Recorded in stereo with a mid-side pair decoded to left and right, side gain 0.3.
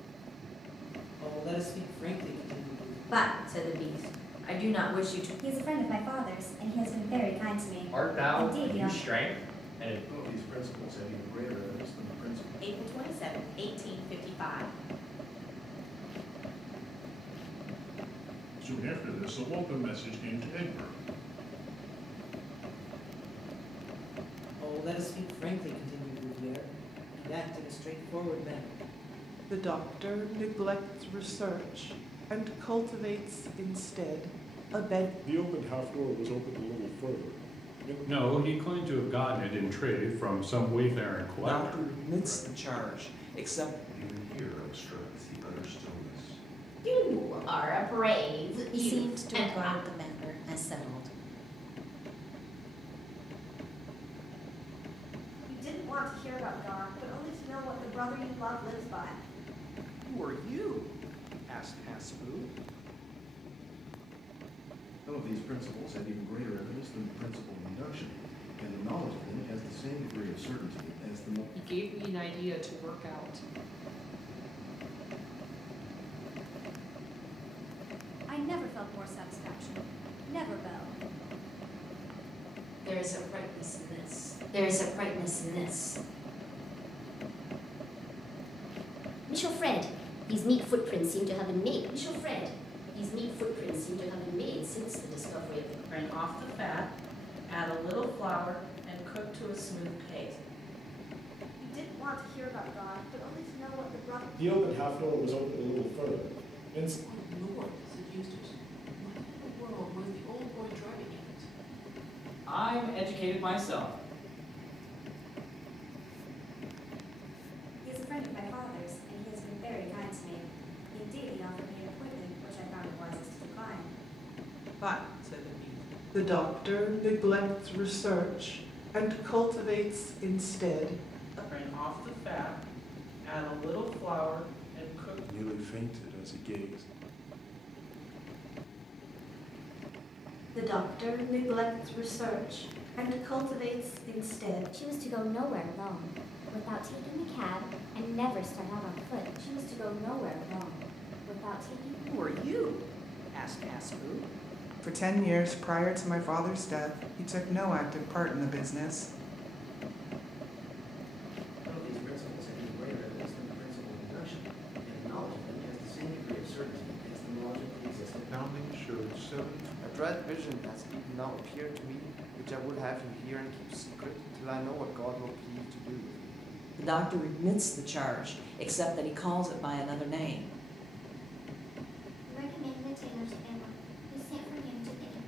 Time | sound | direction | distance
1.2 | a man speaking | 55° left | 0.6 m
3.1 | a woman speaking | 55° left | 1.1 m
5.4 | a woman speaking | 40° right | 0.9 m
7.9 | a man speaking | 35° left | 1.5 m
10.1 | a man speaking | 60° left | 1.2 m
12.6 | a woman speaking | 70° left | 0.7 m
18.6 | a man speaking | 45° right | 0.9 m
24.6 | a man speaking | 45° left | 0.9 m
29.5 | a woman speaking | 25° right | 0.5 m
35.2 | a man speaking | 35° right | 0.5 m
38.1 | a man speaking | 5° left | 0.7 m
41.4 | a woman speaking | 25° left | 0.7 m
43.9 | a man speaking | 30° left | 1.2 m
46.8 | a woman speaking | 60° left | 1.3 m
48.7 | a woman speaking | 20° right | 0.6 m
55.5 | a woman speaking | 45° left | 1.4 m
60.0 | a man speaking | 30° right | 0.5 m
65.1 | a man speaking | 35° left | 0.8 m
71.5 | a woman speaking | 15° left | 0.8 m
78.3 | a woman speaking | 30° right | 0.6 m
82.8 | a woman speaking | 35° left | 1.4 m
84.5 | a woman speaking | 55° left | 1.4 m
89.3 | a woman speaking | 50° left | 0.6 m
91.9 | a woman speaking | 55° left | 1.3 m
95.9 | a woman speaking | 25° left | 1.5 m
101.6 | a woman speaking | 40° left | 1.0 m
104.3 | a man speaking | 70° right | 1.0 m
107.0 | a woman speaking | 50° left | 1.3 m
112.5 | a man speaking | 40° left | 1.4 m
117.8 | a woman speaking | 30° left | 1.2 m
124.8 | a woman speaking | 60° left | 0.6 m
126.1 | a woman speaking | 20° left | 1.0 m
131.5 | a woman speaking | 50° left | 1.3 m
135.2 | a man speaking | 15° right | 0.6 m
140.6 | a woman speaking | 20° left | 1.6 m
144.7 | a woman speaking | 55° left | 0.5 m
149.4 | a woman speaking | 10° right | 0.7 m
152.1 | a man speaking | 40° right | 0.5 m
154.8 | a woman speaking | 15° left | 0.6 m
161.7 | a man speaking | 65° left | 1.2 m
168.3 | a man speaking | 20° right | 0.7 m
169.8 | a man speaking | 35° right | 0.5 m
176.8 | a woman speaking | straight ahead | 0.7 m
182.3 | a woman speaking | 40° left | 1.4 m